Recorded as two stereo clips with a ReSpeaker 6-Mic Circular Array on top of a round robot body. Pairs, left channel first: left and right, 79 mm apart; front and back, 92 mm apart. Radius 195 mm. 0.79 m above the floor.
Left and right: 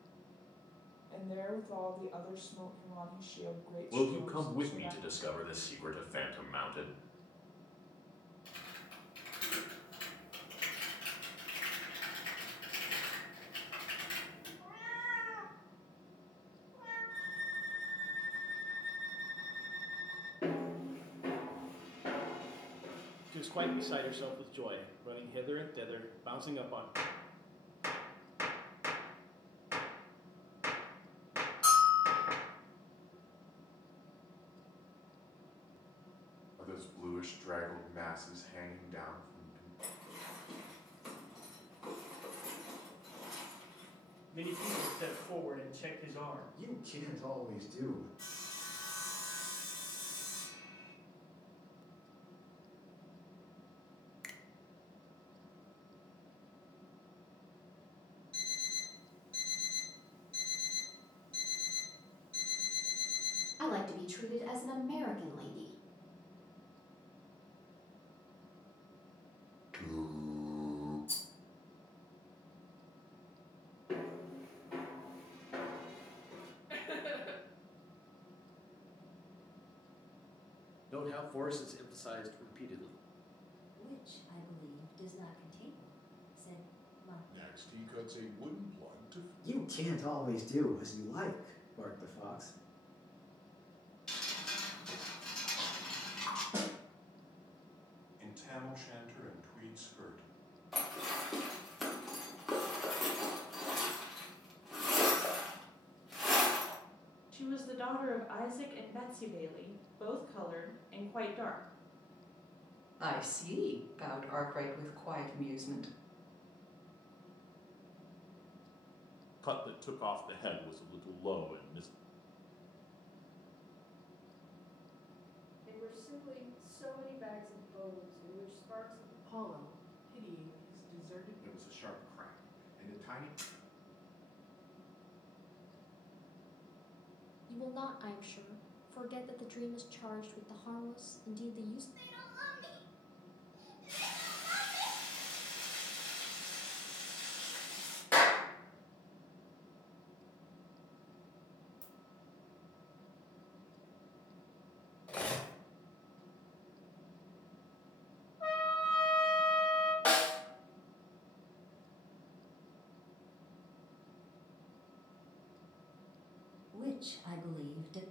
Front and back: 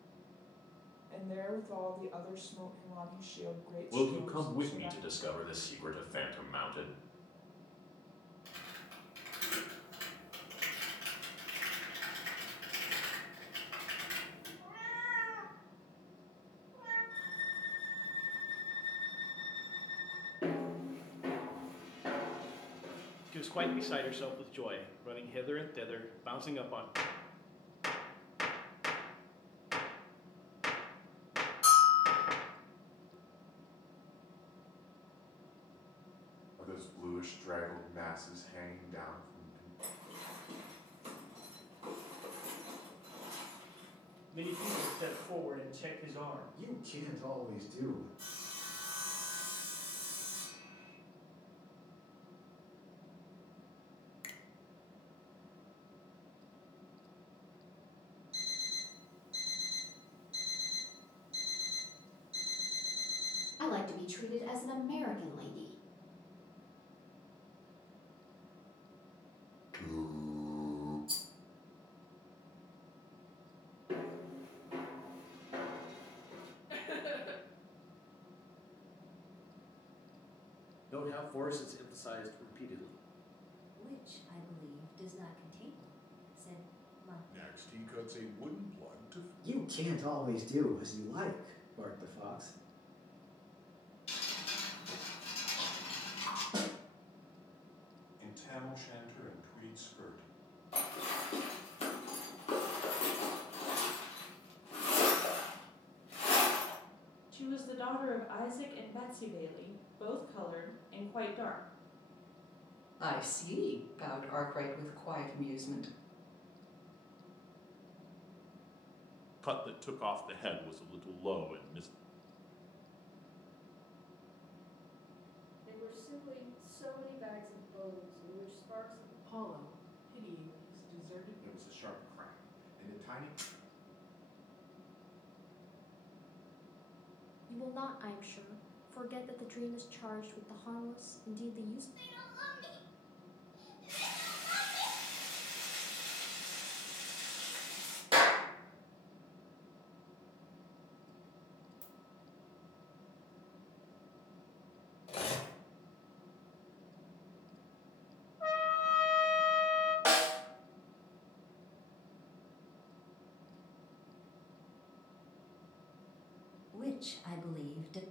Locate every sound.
1.1 s a woman speaking: 115° left, 0.7 m
3.9 s a man speaking: 35° left, 1.0 m
8.4 s typing on a keyboard: 120° left, 1.1 m
14.6 s a cat meowing: 160° right, 1.8 m
17.1 s a violin: 5° right, 0.9 m
20.4 s footsteps: 35° left, 1.0 m; by 24.3 s 145° left, 1.8 m
23.3 s a man speaking: 80° right, 0.6 m
26.9 s a gunshot: 95° right, 0.9 m
31.6 s a bell: 10° left, 1.0 m
36.6 s a man speaking: 35° left, 1.2 m
39.8 s dishes clattering: 175° right, 1.5 m
44.3 s a man speaking: 155° left, 1.8 m
46.6 s a man speaking: 160° right, 1.0 m
48.2 s sawing: 170° left, 2.0 m
54.2 s a finger snap: 5° left, 0.5 m
58.3 s an alarm clock: 170° left, 1.2 m
63.6 s a woman speaking: 5° right, 1.0 m
69.7 s singing: 15° right, 1.0 m
71.1 s a rattle: 155° left, 1.1 m
73.9 s footsteps: 170° left, 1.9 m; by 76.5 s 165° left, 0.7 m
76.7 s laughter: 20° left, 1.7 m
80.9 s a man speaking: 15° left, 0.9 m
83.8 s a woman speaking: 110° left, 1.0 m
87.3 s a man speaking: 115° right, 0.7 m
89.4 s a man speaking: 140° left, 0.8 m
94.1 s dripping: 5° left, 0.9 m
96.5 s a snare drum: 150° right, 1.1 m
98.2 s a man speaking: 15° right, 1.8 m
100.7 s dishes clattering: straight ahead, 0.9 m
107.3 s a woman speaking: 15° left, 1.4 m
113.0 s a woman speaking: 15° right, 1.4 m
119.4 s a man speaking: 95° left, 0.6 m
125.7 s a woman speaking: 170° right, 0.9 m
129.2 s a woman speaking: 160° right, 1.8 m
131.4 s a man speaking: 165° left, 1.6 m
133.4 s a camera shutter: 135° right, 0.9 m
137.5 s a woman speaking: 65° left, 0.6 m
142.0 s crying: 35° right, 0.9 m
143.9 s frying: 55° left, 0.9 m
148.1 s a clap: 160° left, 1.1 m
151.8 s a ringtone: 135° left, 0.9 m
155.1 s cutlery clinking: 15° left, 0.5 m
158.4 s a trumpet: 60° left, 0.6 m
160.1 s a snare drum: 140° left, 1.1 m
166.7 s a woman speaking: 85° right, 0.7 m